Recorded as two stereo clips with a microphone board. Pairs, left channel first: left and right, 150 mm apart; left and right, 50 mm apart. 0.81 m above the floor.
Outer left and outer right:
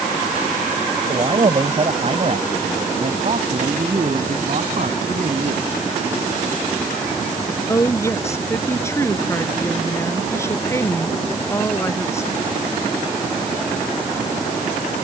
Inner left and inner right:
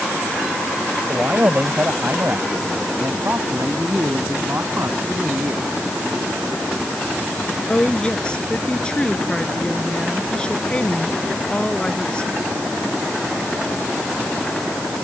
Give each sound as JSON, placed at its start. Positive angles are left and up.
{"t": 1.1, "sound": "a man speaking", "side_deg": -40}
{"t": 7.7, "sound": "a woman speaking", "side_deg": 20}